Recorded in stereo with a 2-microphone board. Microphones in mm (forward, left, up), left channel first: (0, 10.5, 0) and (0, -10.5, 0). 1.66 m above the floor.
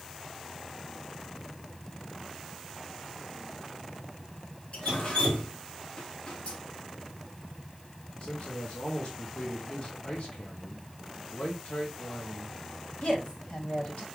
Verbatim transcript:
Simpson has almost completed his ice cameron. Light tight lining. Yes, Henrietta.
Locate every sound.
4.7 s dripping: 70° left (ahead or behind), 2.5 m
8.2 s a man speaking: 75° left (ahead or behind), 2 m
13.0 s a woman speaking: 85° left, 3 m